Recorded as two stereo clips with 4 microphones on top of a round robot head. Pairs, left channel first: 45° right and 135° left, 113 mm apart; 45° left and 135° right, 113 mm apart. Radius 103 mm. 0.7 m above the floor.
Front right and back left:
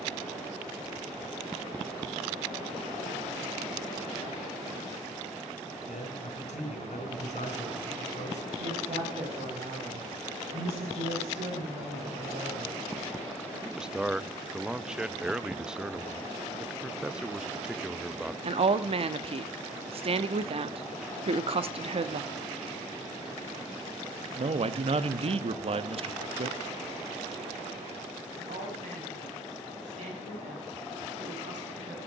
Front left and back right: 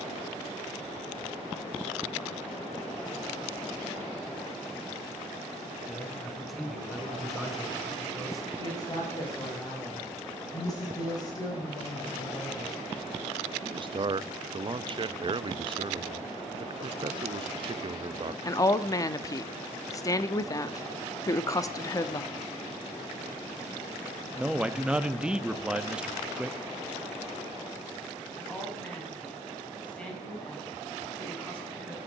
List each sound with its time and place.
5.9 s a man speaking: 40° right, 4 m
8.6 s a woman speaking: 105° left, 4.5 m
13.6 s a man speaking: 145° right, 0.6 m
18.4 s a woman speaking: 105° left, 1.0 m
24.4 s a man speaking: 145° left, 1.0 m
28.4 s a woman speaking: 125° left, 6.5 m